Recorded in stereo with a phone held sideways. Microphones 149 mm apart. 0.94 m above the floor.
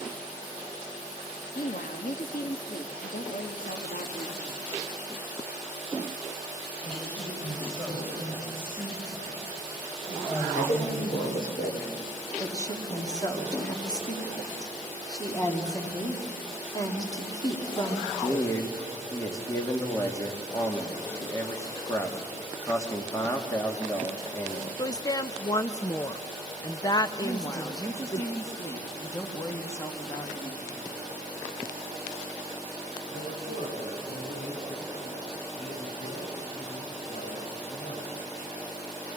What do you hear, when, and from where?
1.6 s a woman speaking: 70° left (ahead or behind), 1.3 m
6.8 s a woman speaking: 20° left (ahead or behind), 4.5 m
10.5 s a woman speaking: 65° left (ahead or behind), 3 m
12.4 s a woman speaking: 25° left (ahead or behind), 2 m
18.1 s a man speaking: 20° left (ahead or behind), 1.6 m
24.8 s a woman speaking: 25° left (ahead or behind), 0.6 m
27.2 s a woman speaking: 20° left (ahead or behind), 1.6 m
33.1 s a man speaking: 85° left, 7 m